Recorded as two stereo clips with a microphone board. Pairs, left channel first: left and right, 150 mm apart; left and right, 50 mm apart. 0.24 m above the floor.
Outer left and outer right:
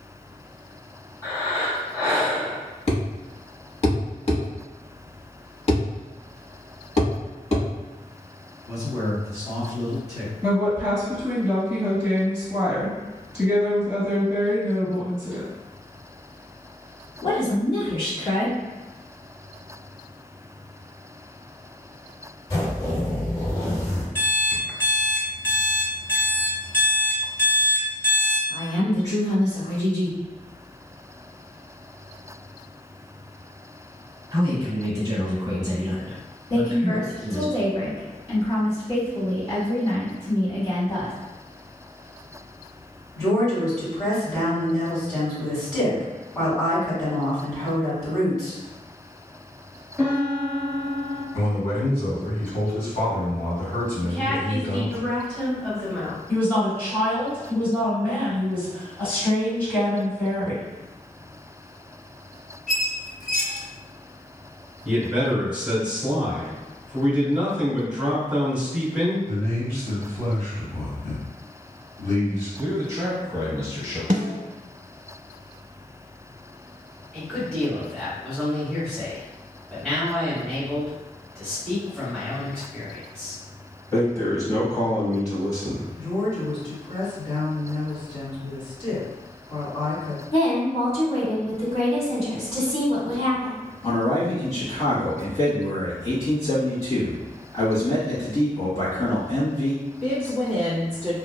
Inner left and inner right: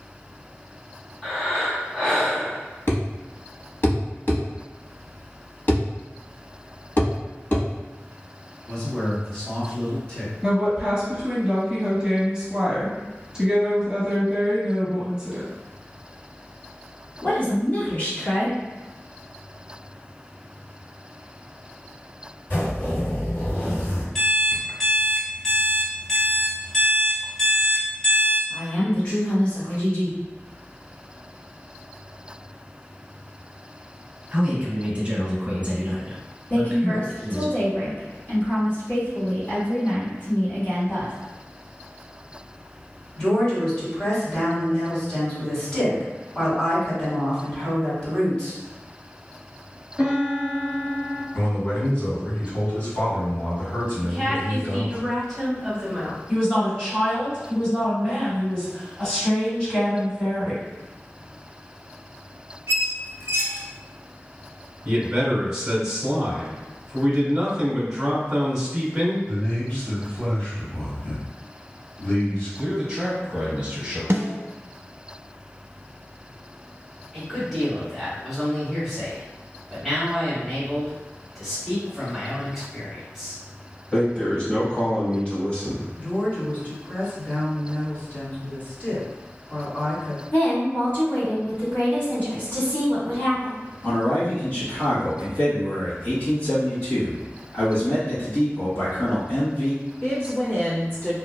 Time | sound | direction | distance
1.2 | breathing | 20° left (ahead or behind) | 1.4 m
2.9 | a thud | 45° left (ahead or behind) | 0.7 m
8.7 | a man speaking | 20° left (ahead or behind) | 1.3 m
10.4 | a woman speaking | 10° right (ahead or behind) | 1.7 m
17.2 | a woman speaking | 35° left (ahead or behind) | 1.7 m
22.5 | a zipper | 40° left (ahead or behind) | 1.9 m
24.1 | an alarm clock | 15° left (ahead or behind) | 0.6 m
28.5 | a woman speaking | 35° left (ahead or behind) | 1.5 m
34.3 | a man speaking | 25° right (ahead or behind) | 1.4 m
36.5 | a woman speaking | 45° left (ahead or behind) | 1.8 m
43.2 | a woman speaking | 20° left (ahead or behind) | 1.2 m
50.0 | a piano | 15° right (ahead or behind) | 1.6 m
51.3 | a man speaking | 45° left (ahead or behind) | 1.3 m
54.0 | a woman speaking | 10° left (ahead or behind) | 1.4 m
56.3 | a woman speaking | 15° left (ahead or behind) | 1.6 m
62.7 | a squeak | 65° right (ahead or behind) | 0.6 m
64.8 | a man speaking | 10° right (ahead or behind) | 0.9 m
69.3 | a man speaking | 20° left (ahead or behind) | 1.6 m
72.6 | a man speaking | 20° right (ahead or behind) | 1.1 m
74.1 | a snare drum | 55° right (ahead or behind) | 0.5 m
77.1 | a man speaking | 5° left (ahead or behind) | 1.3 m
83.9 | a man speaking | 25° left (ahead or behind) | 1.0 m
86.0 | a woman speaking | 35° left (ahead or behind) | 1.5 m
90.3 | a woman speaking | 45° left (ahead or behind) | 2.0 m
93.8 | a man speaking | 40° left (ahead or behind) | 1.6 m
100.0 | a woman speaking | 45° left (ahead or behind) | 1.2 m